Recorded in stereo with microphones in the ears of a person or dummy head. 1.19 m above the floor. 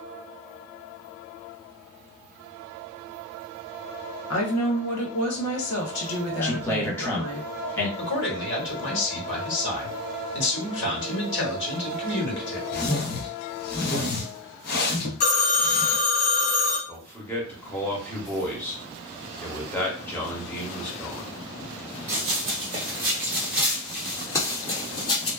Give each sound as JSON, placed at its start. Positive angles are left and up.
{"t": 4.3, "sound": "a woman speaking", "side_deg": 85, "distance_m": 1.0}
{"t": 6.4, "sound": "a man speaking", "side_deg": 10, "distance_m": 1.2}
{"t": 8.0, "sound": "a man speaking", "side_deg": 60, "distance_m": 1.6}
{"t": 12.7, "sound": "a whoosh", "side_deg": 55, "distance_m": 0.9}
{"t": 15.2, "sound": "a phone ringing", "side_deg": 40, "distance_m": 0.6}
{"t": 16.9, "sound": "a man speaking", "side_deg": 10, "distance_m": 0.8}
{"t": 22.1, "sound": "running footsteps", "side_deg": -40, "distance_m": 1.4}